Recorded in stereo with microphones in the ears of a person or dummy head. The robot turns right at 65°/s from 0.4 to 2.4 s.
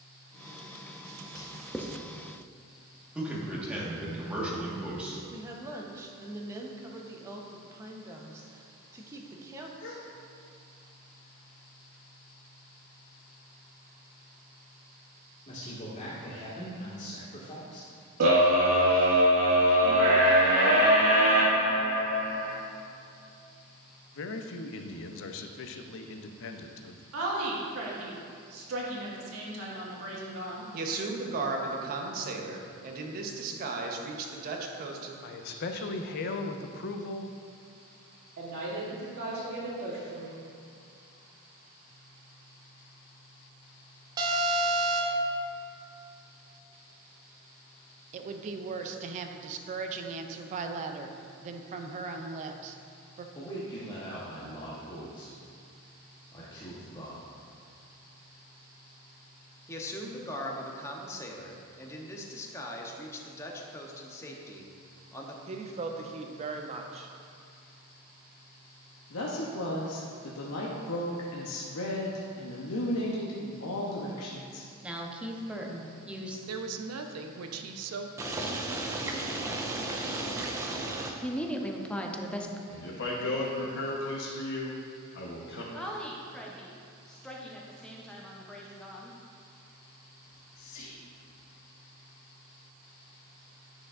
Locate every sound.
1.4 s writing: 20° left (ahead or behind), 0.6 m; by 2.0 s 20° right (ahead or behind), 0.6 m
3.1 s a man speaking: 5° right (ahead or behind), 1.5 m
5.3 s a woman speaking: 15° right (ahead or behind), 0.9 m
9.8 s a gasp: 80° left, 2 m
15.4 s a man speaking: 35° left (ahead or behind), 1.9 m
18.2 s a scream: 80° right, 1.9 m
24.1 s a man speaking: 70° left (ahead or behind), 0.5 m
27.1 s a woman speaking: 80° right, 1.7 m
30.7 s a man speaking: 50° right (ahead or behind), 1.0 m
35.2 s a man speaking: 55° left (ahead or behind), 0.6 m
38.4 s a woman speaking: 70° right (ahead or behind), 1.3 m
44.2 s an alarm: 20° right (ahead or behind), 0.9 m
48.1 s a woman speaking: 40° right (ahead or behind), 0.6 m
53.4 s a man speaking: 20° left (ahead or behind), 1.1 m
59.7 s a man speaking: 15° left (ahead or behind), 0.9 m
65.5 s a woman speaking: 30° right (ahead or behind), 0.6 m
69.1 s a woman speaking: 75° left (ahead or behind), 0.8 m
74.8 s a woman speaking: 5° right (ahead or behind), 0.9 m
76.5 s a woman speaking: 85° right, 0.6 m
78.2 s boiling: 15° right (ahead or behind), 0.6 m
81.2 s a woman speaking: 5° left (ahead or behind), 0.6 m
82.7 s a man speaking: 70° left (ahead or behind), 1.0 m
85.8 s a woman speaking: 5° left (ahead or behind), 0.7 m
90.2 s whispering: 80° left, 1.7 m